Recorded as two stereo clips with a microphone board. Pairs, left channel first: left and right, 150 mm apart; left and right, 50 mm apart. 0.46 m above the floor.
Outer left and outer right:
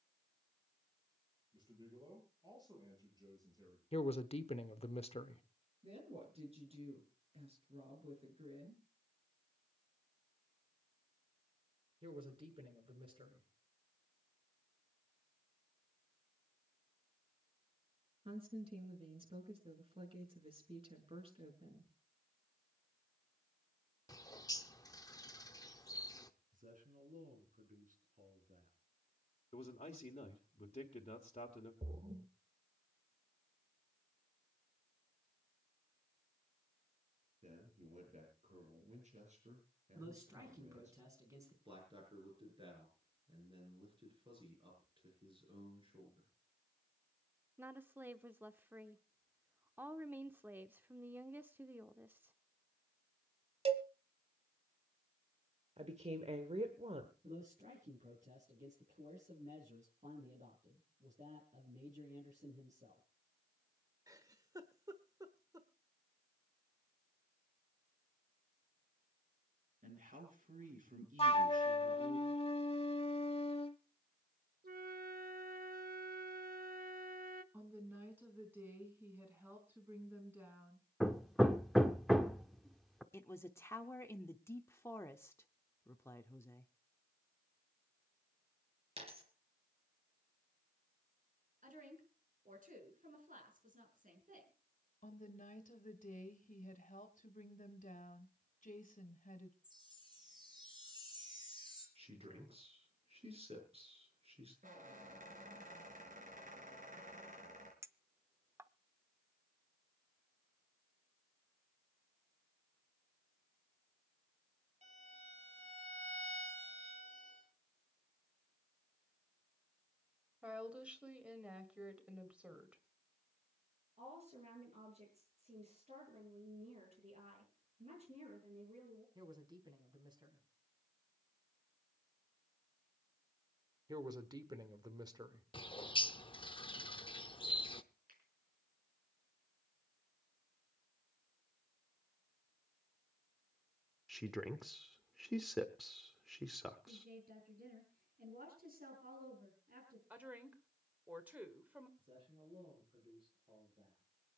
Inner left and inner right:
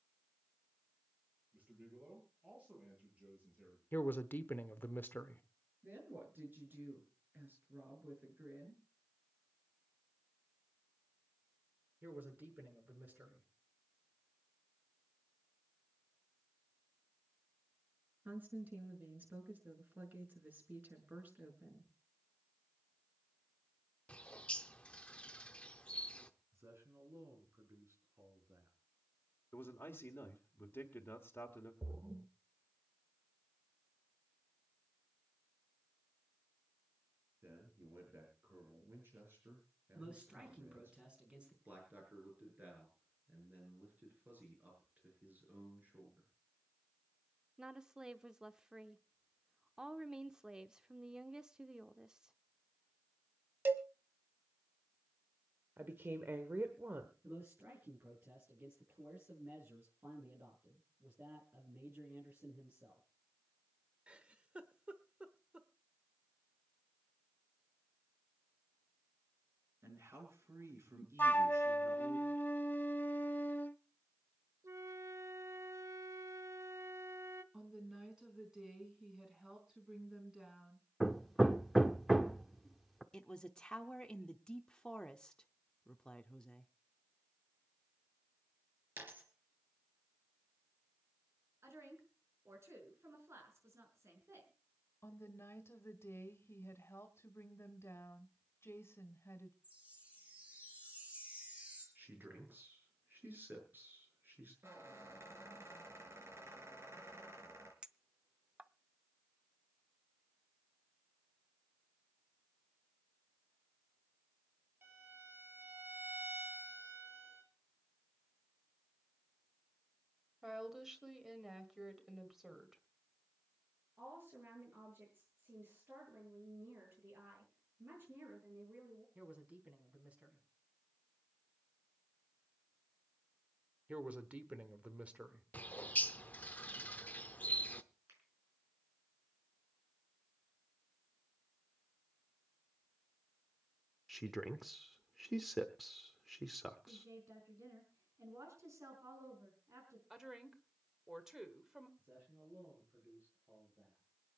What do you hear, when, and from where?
1.5 s a man speaking: 30° right (ahead or behind), 10 m; by 3.8 s 25° right (ahead or behind), 10.5 m
3.9 s a man speaking: 40° left (ahead or behind), 0.9 m
5.8 s a woman speaking: 40° right (ahead or behind), 6 m
12.0 s a man speaking: 40° right (ahead or behind), 6.5 m
18.2 s a woman speaking: 40° right (ahead or behind), 5.5 m
24.1 s a bird: 25° left (ahead or behind), 1.0 m
26.5 s a man speaking: 60° right (ahead or behind), 5 m
29.5 s a man speaking: 45° left (ahead or behind), 1.8 m
31.8 s a splash: 45° right (ahead or behind), 1.2 m
37.4 s a man speaking: 50° right (ahead or behind), 6.5 m
40.0 s a man speaking: 20° right (ahead or behind), 5 m
41.6 s a man speaking: 35° right (ahead or behind), 7 m
47.6 s a woman speaking: 15° right (ahead or behind), 0.7 m
53.6 s a cowbell: 40° right (ahead or behind), 1.2 m
55.8 s a woman speaking: 45° right (ahead or behind), 1.3 m
57.2 s a man speaking: 50° right (ahead or behind), 5 m
64.1 s a giggle: 25° right (ahead or behind), 1.2 m
69.8 s a man speaking: 60° right (ahead or behind), 7 m
71.2 s a flute: 40° left (ahead or behind), 0.7 m
74.6 s a flute: 75° right (ahead or behind), 0.7 m
77.5 s a woman speaking: 15° right (ahead or behind), 5 m
81.0 s hammering: centre (ahead or behind), 0.8 m
83.1 s a man speaking: 15° left (ahead or behind), 0.8 m
89.0 s a dropped coin: 40° right (ahead or behind), 3.5 m
91.6 s a woman speaking: 65° right (ahead or behind), 5.5 m
95.0 s a woman speaking: 60° left (ahead or behind), 1.9 m
99.6 s a chime: 30° right (ahead or behind), 5.5 m
102.0 s a man speaking: 40° right (ahead or behind), 7 m
104.6 s a squeak: 60° right (ahead or behind), 3.5 m
107.8 s a clink: 20° right (ahead or behind), 0.6 m
114.8 s a violin: 45° right (ahead or behind), 5 m
120.4 s a woman speaking: 10° right (ahead or behind), 2 m
124.0 s a woman speaking: 45° right (ahead or behind), 8.5 m
129.2 s a man speaking: 30° right (ahead or behind), 4.5 m
133.9 s a man speaking: 25° right (ahead or behind), 1.6 m
135.5 s a bird: 35° left (ahead or behind), 0.7 m
138.1 s a finger snap: 75° right (ahead or behind), 5.5 m
144.1 s a man speaking: centre (ahead or behind), 0.9 m
146.9 s a woman speaking: 80° right, 5.5 m
150.1 s a woman speaking: 10° right (ahead or behind), 2.0 m
152.0 s a man speaking: 35° right (ahead or behind), 10 m